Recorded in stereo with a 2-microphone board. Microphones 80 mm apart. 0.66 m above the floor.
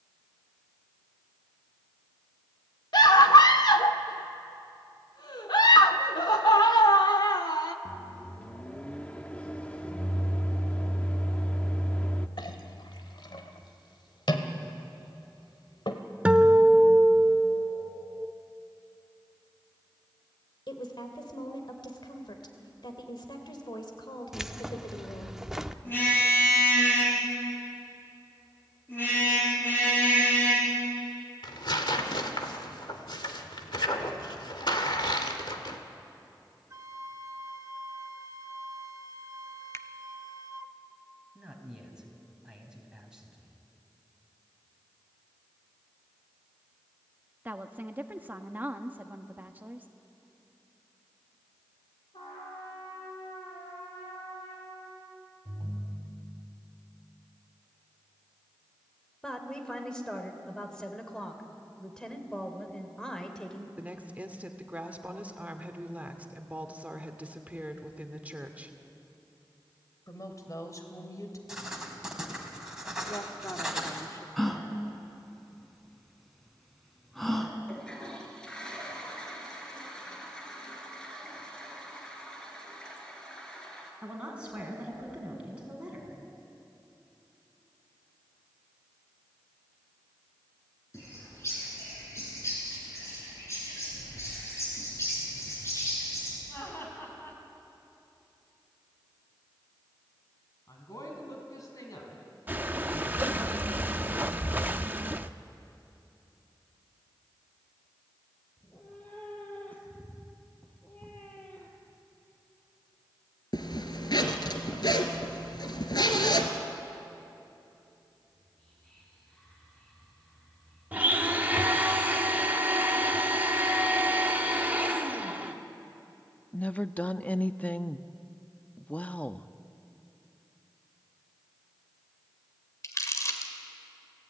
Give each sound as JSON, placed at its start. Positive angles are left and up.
{"t": 2.9, "sound": "a scream", "side_deg": 60, "distance_m": 1.4}
{"t": 7.8, "sound": "a microwave", "side_deg": 15, "distance_m": 0.9}
{"t": 12.4, "sound": "a clink", "side_deg": 70, "distance_m": 1.7}
{"t": 16.2, "sound": "a guitar", "side_deg": -15, "distance_m": 1.3}
{"t": 20.7, "sound": "a woman speaking", "side_deg": 65, "distance_m": 3.0}
{"t": 24.3, "sound": "keys jangling", "side_deg": -5, "distance_m": 0.7}
{"t": 25.9, "sound": "a car horn", "side_deg": 25, "distance_m": 9.5}
{"t": 31.4, "sound": "tearing paper", "side_deg": 65, "distance_m": 1.6}
{"t": 36.7, "sound": "a flute", "side_deg": -40, "distance_m": 1.0}
{"t": 39.7, "sound": "a finger snap", "side_deg": 35, "distance_m": 0.6}
{"t": 41.4, "sound": "a man speaking", "side_deg": -10, "distance_m": 4.0}
{"t": 47.5, "sound": "a woman speaking", "side_deg": -20, "distance_m": 1.0}
{"t": 52.1, "sound": "a trumpet", "side_deg": 85, "distance_m": 5.5}
{"t": 55.5, "sound": "a ringtone", "side_deg": -55, "distance_m": 3.0}
{"t": 59.2, "sound": "a woman speaking", "side_deg": 10, "distance_m": 2.5}
{"t": 63.8, "sound": "a woman speaking", "side_deg": -20, "distance_m": 1.8}
{"t": 70.1, "sound": "a woman speaking", "side_deg": 45, "distance_m": 3.0}
{"t": 71.5, "sound": "writing", "side_deg": -5, "distance_m": 3.0}
{"t": 73.1, "sound": "a woman speaking", "side_deg": 40, "distance_m": 1.5}
{"t": 74.4, "sound": "a gasp", "side_deg": 0, "distance_m": 2.5}
{"t": 77.7, "sound": "a toilet flushing", "side_deg": 10, "distance_m": 4.0}
{"t": 84.0, "sound": "a woman speaking", "side_deg": -15, "distance_m": 5.5}
{"t": 90.9, "sound": "a bird", "side_deg": 35, "distance_m": 8.5}
{"t": 96.5, "sound": "laughter", "side_deg": 30, "distance_m": 5.5}
{"t": 100.7, "sound": "a woman speaking", "side_deg": 45, "distance_m": 5.0}
{"t": 102.5, "sound": "breathing", "side_deg": -25, "distance_m": 0.6}
{"t": 108.6, "sound": "a cat meowing", "side_deg": 20, "distance_m": 3.0}
{"t": 113.5, "sound": "a zipper", "side_deg": 60, "distance_m": 1.8}
{"t": 118.2, "sound": "whispering", "side_deg": 10, "distance_m": 7.0}
{"t": 120.9, "sound": "a blender", "side_deg": -20, "distance_m": 1.3}
{"t": 126.5, "sound": "a woman speaking", "side_deg": 20, "distance_m": 0.6}
{"t": 132.8, "sound": "crumpling", "side_deg": 40, "distance_m": 2.0}